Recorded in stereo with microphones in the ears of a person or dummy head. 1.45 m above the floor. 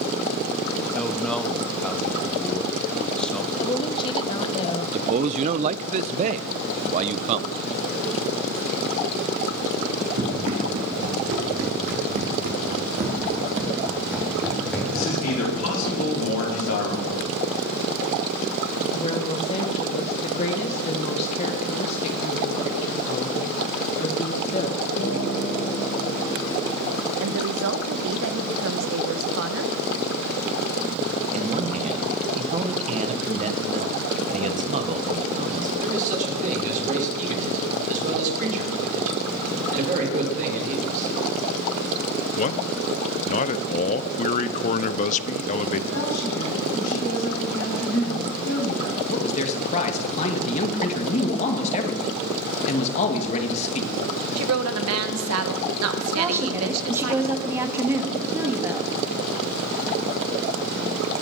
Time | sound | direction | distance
0.9 | a man speaking | 5° left (ahead or behind) | 0.7 m
3.6 | a woman speaking | 25° left (ahead or behind) | 1.1 m
4.9 | a man speaking | 40° right (ahead or behind) | 0.6 m
10.2 | running footsteps | 75° right (ahead or behind) | 5.5 m
14.9 | a man speaking | 85° left | 4.5 m
18.9 | a woman speaking | 35° left (ahead or behind) | 1.5 m
25.0 | a guitar | 50° left (ahead or behind) | 4.5 m
27.2 | a woman speaking | 70° right (ahead or behind) | 1.2 m
31.3 | a man speaking | 35° right (ahead or behind) | 1.5 m
35.8 | a man speaking | 45° right (ahead or behind) | 4 m
42.4 | a man speaking | 40° left (ahead or behind) | 0.8 m
45.9 | a woman speaking | 85° left | 9 m
49.1 | a man speaking | 40° left (ahead or behind) | 2 m
54.4 | a woman speaking | 85° right | 1.5 m
56.1 | a woman speaking | 15° right (ahead or behind) | 2 m